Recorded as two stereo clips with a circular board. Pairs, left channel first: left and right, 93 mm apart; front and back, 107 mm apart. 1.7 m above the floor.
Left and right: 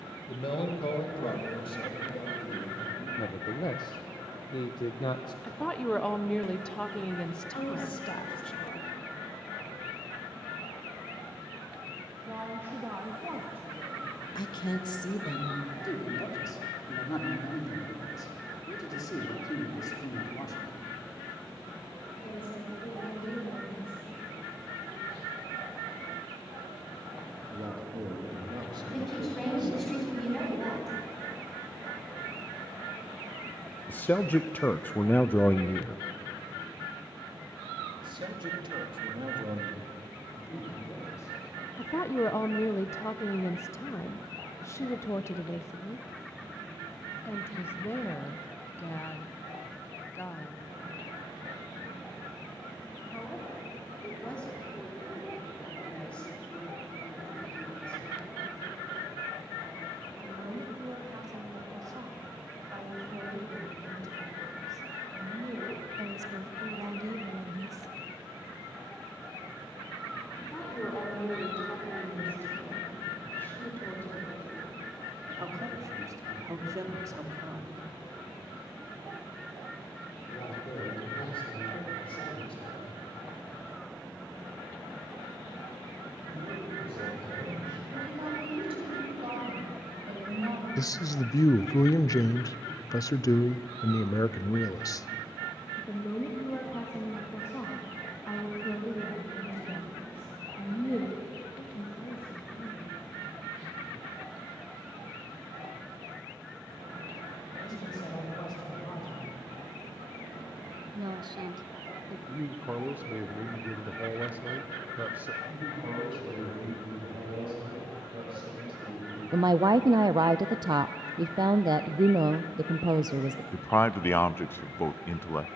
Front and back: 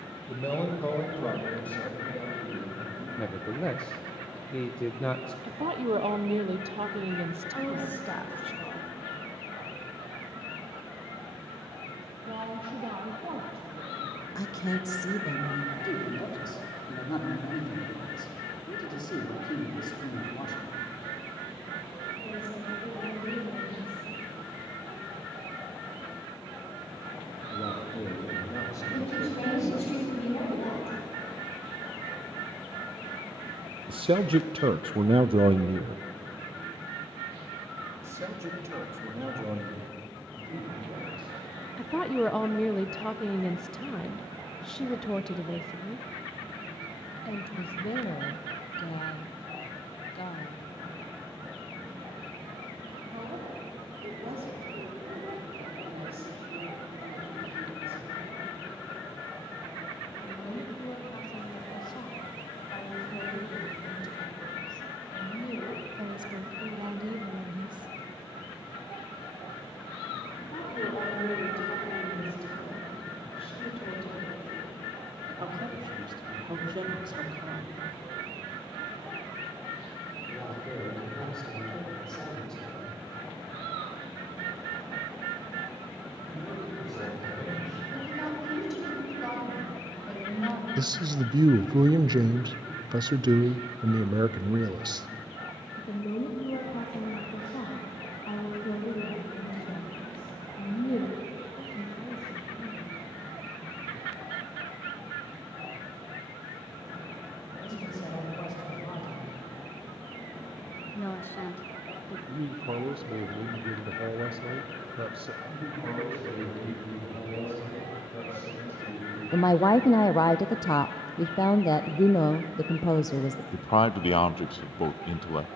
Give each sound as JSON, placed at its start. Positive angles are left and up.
{"t": 0.3, "sound": "a man speaking", "azimuth_deg": 70, "distance_m": 2.0}
{"t": 3.2, "sound": "a man speaking", "azimuth_deg": 80, "distance_m": 1.0}
{"t": 5.4, "sound": "a woman speaking", "azimuth_deg": 170, "distance_m": 1.2}
{"t": 7.5, "sound": "a woman speaking", "azimuth_deg": 70, "distance_m": 3.0}
{"t": 12.3, "sound": "a woman speaking", "azimuth_deg": -155, "distance_m": 2.0}
{"t": 14.3, "sound": "a woman speaking", "azimuth_deg": 55, "distance_m": 2.0}
{"t": 15.7, "sound": "a man speaking", "azimuth_deg": 45, "distance_m": 4.0}
{"t": 22.2, "sound": "a woman speaking", "azimuth_deg": 80, "distance_m": 7.0}
{"t": 27.5, "sound": "a man speaking", "azimuth_deg": -55, "distance_m": 2.5}
{"t": 28.8, "sound": "a woman speaking", "azimuth_deg": 0, "distance_m": 9.5}
{"t": 33.9, "sound": "a man speaking", "azimuth_deg": 160, "distance_m": 0.5}
{"t": 38.0, "sound": "a man speaking", "azimuth_deg": -120, "distance_m": 3.0}
{"t": 40.3, "sound": "a man speaking", "azimuth_deg": 145, "distance_m": 6.5}
{"t": 41.8, "sound": "a woman speaking", "azimuth_deg": 80, "distance_m": 0.7}
{"t": 47.2, "sound": "a woman speaking", "azimuth_deg": 25, "distance_m": 1.3}
{"t": 53.1, "sound": "a woman speaking", "azimuth_deg": 165, "distance_m": 4.5}
{"t": 60.1, "sound": "a woman speaking", "azimuth_deg": -45, "distance_m": 3.5}
{"t": 66.0, "sound": "a woman speaking", "azimuth_deg": -140, "distance_m": 1.6}
{"t": 70.3, "sound": "a woman speaking", "azimuth_deg": 20, "distance_m": 6.0}
{"t": 75.3, "sound": "a man speaking", "azimuth_deg": -140, "distance_m": 3.5}
{"t": 80.3, "sound": "a man speaking", "azimuth_deg": 85, "distance_m": 7.0}
{"t": 86.3, "sound": "a man speaking", "azimuth_deg": -90, "distance_m": 6.0}
{"t": 87.9, "sound": "a woman speaking", "azimuth_deg": -90, "distance_m": 8.5}
{"t": 90.8, "sound": "a man speaking", "azimuth_deg": 135, "distance_m": 0.6}
{"t": 95.8, "sound": "a woman speaking", "azimuth_deg": 25, "distance_m": 3.0}
{"t": 101.5, "sound": "a woman speaking", "azimuth_deg": 85, "distance_m": 3.0}
{"t": 107.6, "sound": "a man speaking", "azimuth_deg": 50, "distance_m": 8.5}
{"t": 111.0, "sound": "a woman speaking", "azimuth_deg": -65, "distance_m": 1.0}
{"t": 112.3, "sound": "a man speaking", "azimuth_deg": -160, "distance_m": 0.9}
{"t": 115.4, "sound": "a man speaking", "azimuth_deg": -70, "distance_m": 9.5}
{"t": 119.3, "sound": "a woman speaking", "azimuth_deg": -50, "distance_m": 0.5}
{"t": 123.5, "sound": "a man speaking", "azimuth_deg": 25, "distance_m": 0.5}